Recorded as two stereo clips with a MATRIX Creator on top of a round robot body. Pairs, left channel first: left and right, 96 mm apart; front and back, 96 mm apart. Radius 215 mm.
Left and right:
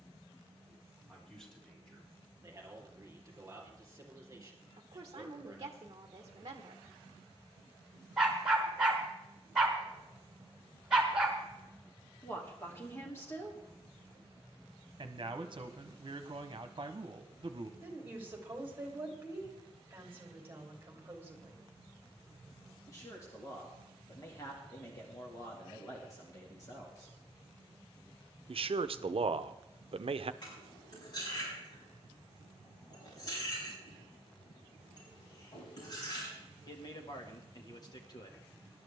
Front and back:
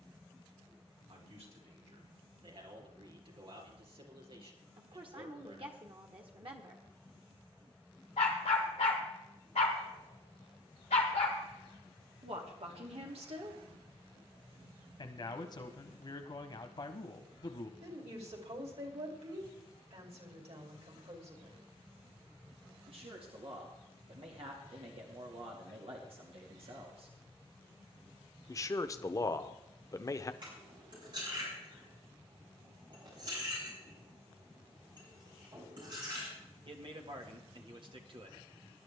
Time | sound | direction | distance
1.1 | a man speaking | straight behind | 4.5 m
2.4 | a man speaking | 150° right | 3.5 m
4.8 | a woman speaking | 145° right | 1.2 m
8.2 | a dog barking | 10° right | 1.2 m
12.2 | a woman speaking | 160° left | 2.5 m
15.0 | a man speaking | 40° right | 1.0 m
17.8 | a woman speaking | 160° right | 3 m
22.9 | a man speaking | 150° left | 2 m
28.5 | a man speaking | 60° right | 0.6 m
30.4 | cutlery clinking | 140° left | 6 m
36.6 | a man speaking | 140° left | 1.8 m